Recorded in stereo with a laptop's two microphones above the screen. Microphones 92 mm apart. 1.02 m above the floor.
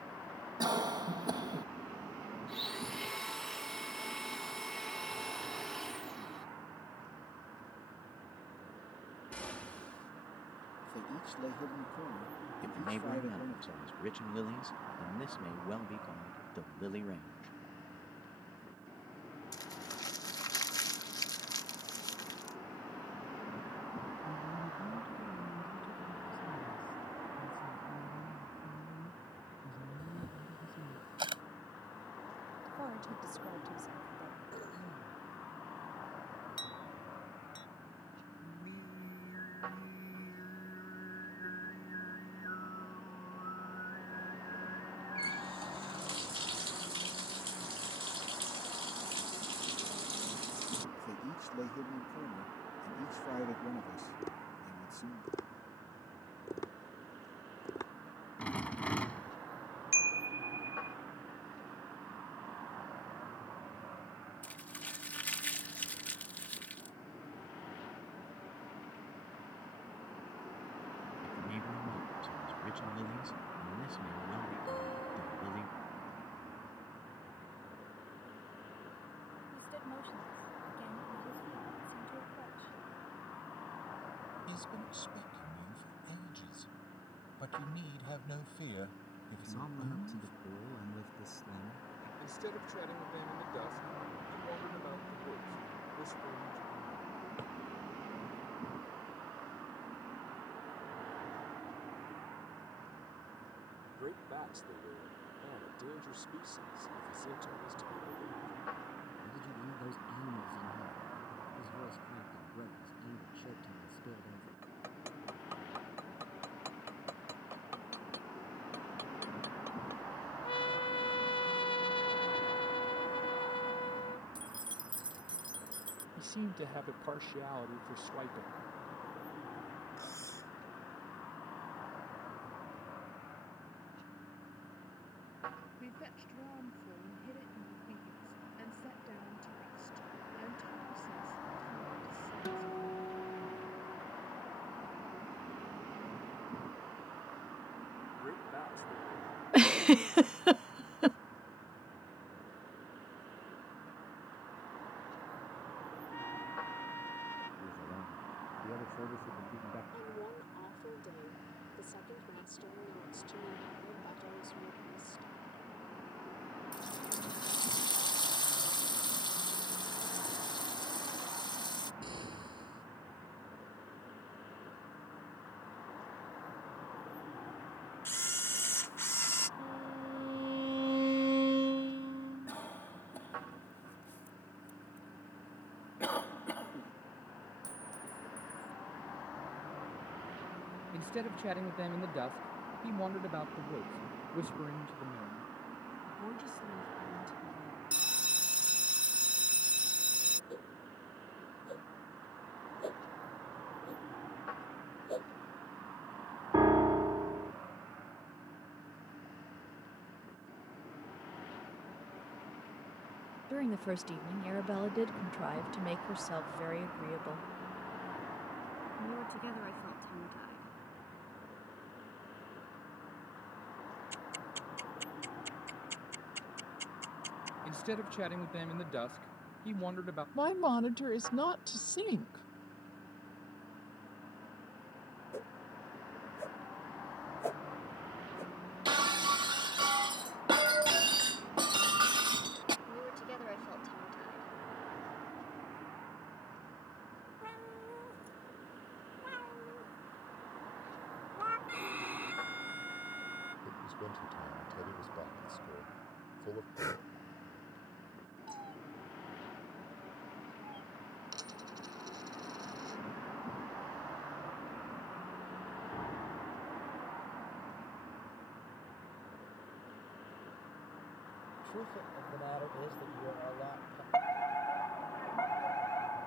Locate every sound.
0.6 s a cough: 50° right (ahead or behind)
2.5 s a blender: 5° left (ahead or behind)
9.3 s an explosion: 15° left (ahead or behind)
10.8 s a man speaking: 70° left (ahead or behind)
12.6 s a man speaking: 10° left (ahead or behind)
19.5 s crumpling: 45° left (ahead or behind)
24.2 s a woman speaking: 65° left (ahead or behind)
30.0 s a camera shutter: 70° right (ahead or behind)
32.6 s a woman speaking: 50° right (ahead or behind)
34.5 s throat clearing: 80° left
36.6 s a clink: 60° left (ahead or behind)
38.4 s singing: 45° left (ahead or behind)
45.1 s a running tap: 85° right
51.0 s a man speaking: 35° left (ahead or behind)
54.2 s tapping: 45° left (ahead or behind)
58.4 s a rattle: 15° left (ahead or behind)
59.9 s a chime: 30° right (ahead or behind)
64.4 s crumpling: 20° left (ahead or behind)
71.2 s a man speaking: 10° right (ahead or behind)
74.7 s a guitar: 75° left (ahead or behind)
79.5 s a woman speaking: 20° left (ahead or behind)
84.5 s a man speaking: 65° left (ahead or behind)
89.4 s a man speaking: 35° left (ahead or behind)
92.2 s a man speaking: 45° left (ahead or behind)
97.4 s a drawer: 25° right (ahead or behind)
104.0 s a man speaking: 75° right (ahead or behind)
109.2 s a man speaking: 70° left (ahead or behind)
114.6 s hammering: 30° right (ahead or behind)
120.4 s a trumpet: 80° left
124.3 s keys jangling: 60° right (ahead or behind)
126.2 s a man speaking: 55° right (ahead or behind)
130.0 s cutlery clinking: 35° left (ahead or behind)
135.8 s a woman speaking: 10° left (ahead or behind)
142.4 s a guitar: 45° left (ahead or behind)
148.2 s a man speaking: 25° left (ahead or behind)
149.5 s a giggle: 10° right (ahead or behind)
156.1 s a trumpet: 25° left (ahead or behind)
157.6 s a man speaking: 25° left (ahead or behind)
159.9 s a woman speaking: 80° left
166.7 s a running tap: 55° left (ahead or behind)
172.0 s an explosion: 65° right (ahead or behind)
178.1 s a camera shutter: 25° left (ahead or behind)
179.6 s a violin: 65° right (ahead or behind)
182.5 s a cough: 25° left (ahead or behind)
187.6 s a clink: 50° right (ahead or behind)
190.9 s a man speaking: 20° right (ahead or behind)
196.1 s a woman speaking: 15° right (ahead or behind)
197.9 s a bell: 15° right (ahead or behind)
200.5 s a whoosh: 75° left (ahead or behind)
206.5 s a piano: 45° right (ahead or behind)
213.5 s a woman speaking: centre (ahead or behind)
219.0 s a woman speaking: 25° left (ahead or behind)
224.1 s ticking: 30° right (ahead or behind)
227.6 s a man speaking: 15° left (ahead or behind)
230.3 s a woman speaking: 55° left (ahead or behind)
235.3 s a whoosh: 30° left (ahead or behind)
238.8 s breaking glass: 60° right (ahead or behind)
242.9 s a woman speaking: 10° left (ahead or behind)
247.4 s a cat meowing: 25° right (ahead or behind)
251.7 s a violin: 20° right (ahead or behind)
253.7 s a man speaking: 75° left (ahead or behind)
256.8 s breathing: 40° left (ahead or behind)
258.5 s a cat meowing: 75° right (ahead or behind)
261.3 s a dropped coin: 50° right (ahead or behind)
265.9 s a piano: 50° left (ahead or behind)
271.6 s a man speaking: 80° left
274.1 s a fire alarm: 35° left (ahead or behind)